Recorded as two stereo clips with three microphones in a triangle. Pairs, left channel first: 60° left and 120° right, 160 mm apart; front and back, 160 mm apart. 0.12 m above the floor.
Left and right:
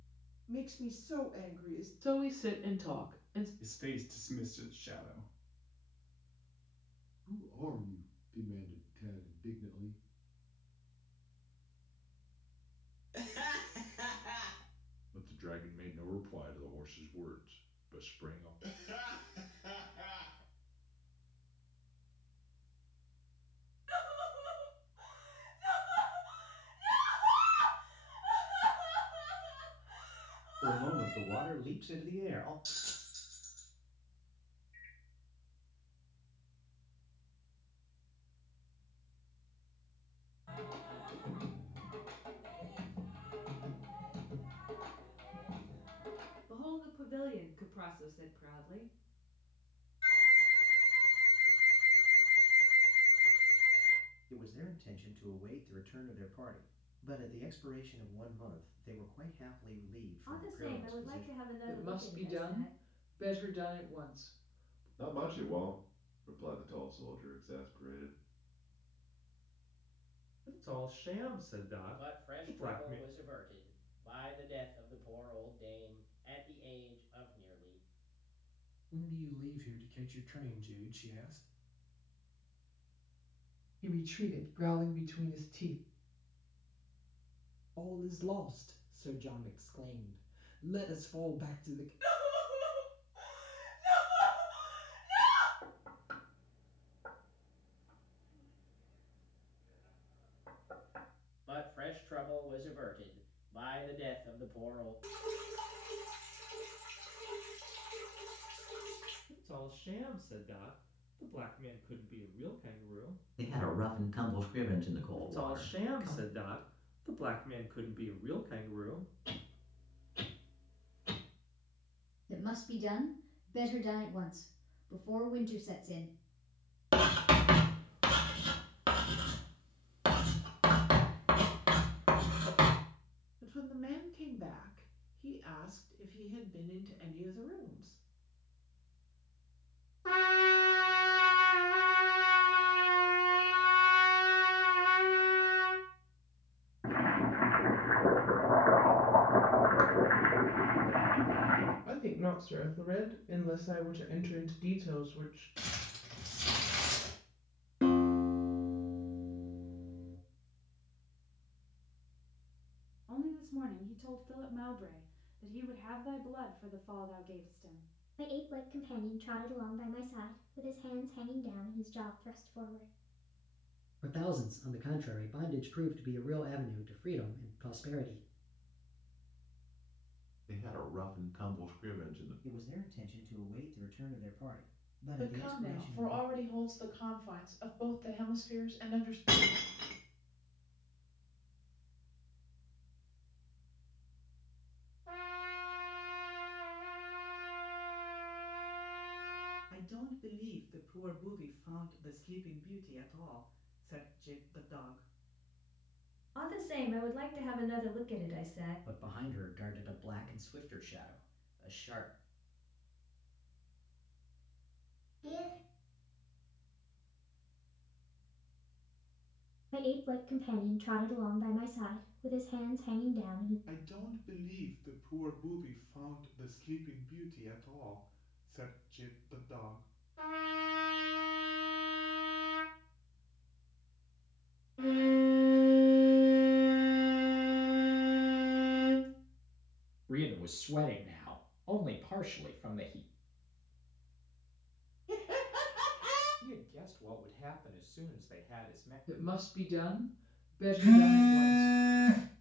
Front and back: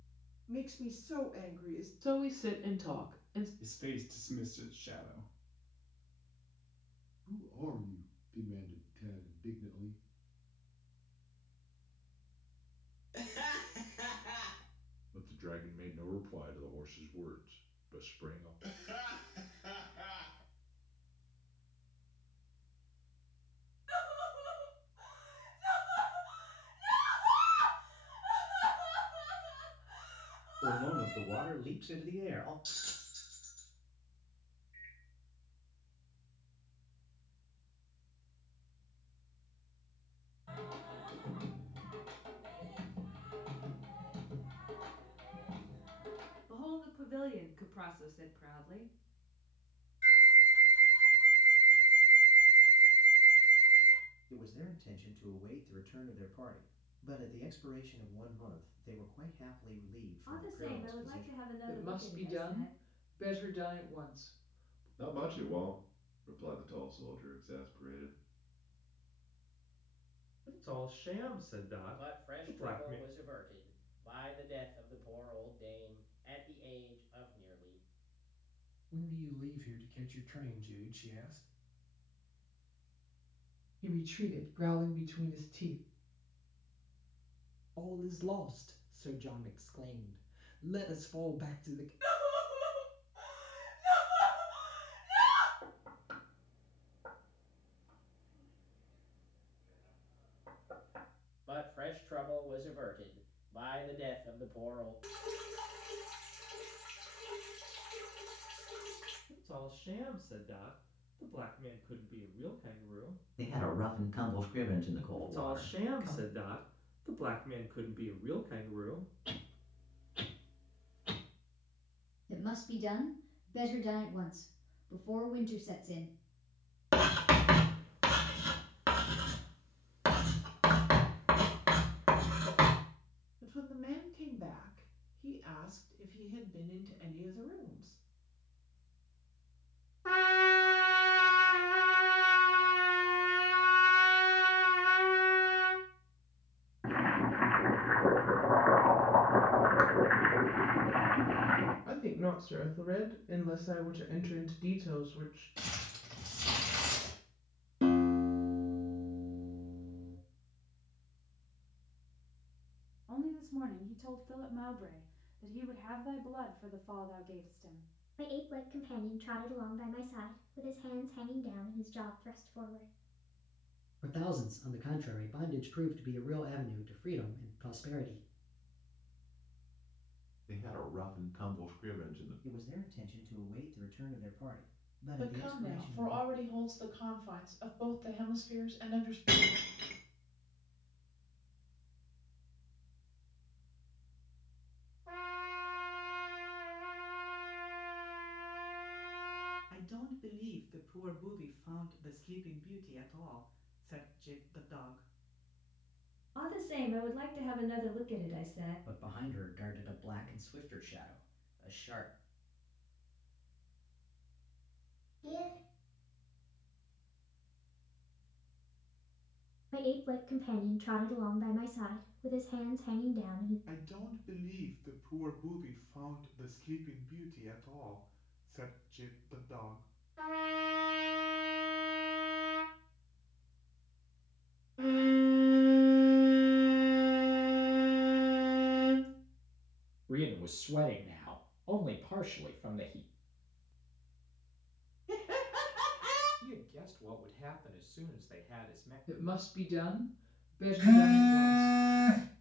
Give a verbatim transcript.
makes me so angry is So we sit and talk, and His face dismissed its shadow. "Who are you?" demanded Tad indignantly. But the dragon made no reply to the horse's words, but sprang up. For a moment, the water leaps into the air. All- The whole of the pavilion, Caprasso said proudly. It was their intention to await the return of their party, but at the expiration of one month, they were quite happily relieved from All the the same, I would like to have another It must be done. Better done at once. Not much it won't, replied the tall soldier, exasperated. But it's all sham, said Dot. But fresh trouble was averted by the death of the poor old dame at the age of nearly. When do you leave here to catch your train, Jude? She asked. He retreated, growling between his teeth. All is lost, Sir John exclaimed. Let us fall back to the... But fresh trouble was averted by the death of the poor old... It's all sham, said Dot. The black man couldn't be a real kangaroo. They had a rough and tumble scrimmage in the cold it's water. It's all sham, Come. said Dot. The black man couldn't be a real kangaroo. It must be done. Better done at once, before winter sets in. But when the man came back, he asked if he had been into any of the rooms. I think not, Sir Ethelred, unless I were to enter into details which... Only this morning he told Philip Mowbray that he would have thy blood for the fall thou gavest him. My ape-like companion trotted along by my side, with his hands hanging down and his jaw thrust forward. For thousands, on the contrary, bondage proved to be a real avenue to freedom and prosperity. They had a rough and tumble scrimmage in the... It was their intention to await the return of their party. But, but at the come now, for of... already holds the confines of both the hemispheres and under... I don't believe the poor booby found the Sleeping Beauty at all, said Jip the dog. All the same, I would like to have another look at it, I said. But behind her darted a black and swifter shadow, a sharp... Yes. My ape-like companion trotted along by my side, with his hands hanging down and his... I don't believe the poor booby found the Sleeping Beauty at all, said Jip the dog. Rian was sweating now, only partially from the heat. He had guessed what would happen as soon as they had his... It must be done. Better done at once.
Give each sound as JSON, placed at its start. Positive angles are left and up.
{"t": 0.5, "sound": "a woman speaking", "azimuth_deg": -140, "distance_m": 1.2}
{"t": 2.0, "sound": "a woman speaking", "azimuth_deg": -175, "distance_m": 1.1}
{"t": 3.6, "sound": "a man speaking", "azimuth_deg": 145, "distance_m": 2.0}
{"t": 7.3, "sound": "a man speaking", "azimuth_deg": -155, "distance_m": 1.1}
{"t": 13.1, "sound": "laughter", "azimuth_deg": -60, "distance_m": 1.2}
{"t": 15.1, "sound": "a man speaking", "azimuth_deg": 155, "distance_m": 1.1}
{"t": 18.6, "sound": "laughter", "azimuth_deg": 90, "distance_m": 1.6}
{"t": 23.9, "sound": "a scream", "azimuth_deg": -55, "distance_m": 1.6}
{"t": 30.6, "sound": "a man speaking", "azimuth_deg": -150, "distance_m": 1.4}
{"t": 32.6, "sound": "a bell", "azimuth_deg": -165, "distance_m": 1.3}
{"t": 34.7, "sound": "a microwave", "azimuth_deg": 115, "distance_m": 1.8}
{"t": 40.5, "sound": "singing", "azimuth_deg": 125, "distance_m": 1.8}
{"t": 46.5, "sound": "a woman speaking", "azimuth_deg": 100, "distance_m": 1.5}
{"t": 50.0, "sound": "a flute", "azimuth_deg": 15, "distance_m": 0.5}
{"t": 54.3, "sound": "a man speaking", "azimuth_deg": -10, "distance_m": 1.2}
{"t": 60.3, "sound": "a woman speaking", "azimuth_deg": 20, "distance_m": 1.2}
{"t": 61.7, "sound": "a woman speaking", "azimuth_deg": -60, "distance_m": 1.1}
{"t": 65.0, "sound": "a man speaking", "azimuth_deg": 110, "distance_m": 1.6}
{"t": 70.5, "sound": "a man speaking", "azimuth_deg": -70, "distance_m": 1.3}
{"t": 72.0, "sound": "a man speaking", "azimuth_deg": -145, "distance_m": 1.7}
{"t": 78.9, "sound": "a man speaking", "azimuth_deg": 155, "distance_m": 1.6}
{"t": 83.8, "sound": "a woman speaking", "azimuth_deg": 125, "distance_m": 2.5}
{"t": 87.8, "sound": "a man speaking", "azimuth_deg": 85, "distance_m": 1.3}
{"t": 92.0, "sound": "a scream", "azimuth_deg": 120, "distance_m": 2.0}
{"t": 95.6, "sound": "knocking", "azimuth_deg": 125, "distance_m": 1.8}
{"t": 101.5, "sound": "a man speaking", "azimuth_deg": 135, "distance_m": 1.6}
{"t": 105.0, "sound": "dripping", "azimuth_deg": -105, "distance_m": 0.8}
{"t": 109.3, "sound": "a man speaking", "azimuth_deg": -145, "distance_m": 1.6}
{"t": 113.4, "sound": "a man speaking", "azimuth_deg": -30, "distance_m": 1.1}
{"t": 115.2, "sound": "a man speaking", "azimuth_deg": 150, "distance_m": 1.0}
{"t": 119.2, "sound": "a whoosh", "azimuth_deg": 105, "distance_m": 1.3}
{"t": 122.3, "sound": "a woman speaking", "azimuth_deg": 15, "distance_m": 1.3}
{"t": 126.9, "sound": "writing", "azimuth_deg": -125, "distance_m": 0.7}
{"t": 133.4, "sound": "a woman speaking", "azimuth_deg": 155, "distance_m": 1.4}
{"t": 140.1, "sound": "a trumpet", "azimuth_deg": 50, "distance_m": 0.8}
{"t": 146.8, "sound": "boiling", "azimuth_deg": 85, "distance_m": 0.5}
{"t": 151.8, "sound": "a woman speaking", "azimuth_deg": 70, "distance_m": 1.9}
{"t": 155.6, "sound": "crumpling", "azimuth_deg": 155, "distance_m": 1.7}
{"t": 157.8, "sound": "a guitar", "azimuth_deg": 160, "distance_m": 0.9}
{"t": 163.1, "sound": "a woman speaking", "azimuth_deg": 180, "distance_m": 1.3}
{"t": 168.2, "sound": "a woman speaking", "azimuth_deg": 65, "distance_m": 1.6}
{"t": 174.0, "sound": "a man speaking", "azimuth_deg": -60, "distance_m": 1.8}
{"t": 180.5, "sound": "a man speaking", "azimuth_deg": -50, "distance_m": 1.1}
{"t": 182.4, "sound": "a man speaking", "azimuth_deg": -140, "distance_m": 1.8}
{"t": 185.2, "sound": "a woman speaking", "azimuth_deg": 130, "distance_m": 2.0}
{"t": 189.3, "sound": "breaking glass", "azimuth_deg": 170, "distance_m": 0.6}
{"t": 195.1, "sound": "a trumpet", "azimuth_deg": 115, "distance_m": 1.6}
{"t": 199.7, "sound": "a man speaking", "azimuth_deg": 80, "distance_m": 1.1}
{"t": 206.3, "sound": "a woman speaking", "azimuth_deg": 150, "distance_m": 1.6}
{"t": 208.8, "sound": "a man speaking", "azimuth_deg": -20, "distance_m": 1.1}
{"t": 215.2, "sound": "a child speaking", "azimuth_deg": -30, "distance_m": 0.9}
{"t": 219.7, "sound": "a woman speaking", "azimuth_deg": 55, "distance_m": 1.6}
{"t": 223.7, "sound": "a man speaking", "azimuth_deg": 110, "distance_m": 2.0}
{"t": 230.2, "sound": "a trumpet", "azimuth_deg": 95, "distance_m": 1.9}
{"t": 234.8, "sound": "a violin", "azimuth_deg": 115, "distance_m": 1.1}
{"t": 240.1, "sound": "a man speaking", "azimuth_deg": 155, "distance_m": 1.6}
{"t": 245.1, "sound": "laughter", "azimuth_deg": 60, "distance_m": 1.2}
{"t": 246.4, "sound": "a man speaking", "azimuth_deg": 105, "distance_m": 1.2}
{"t": 249.1, "sound": "a woman speaking", "azimuth_deg": 20, "distance_m": 1.6}
{"t": 250.8, "sound": "a phone buzzing", "azimuth_deg": -130, "distance_m": 0.8}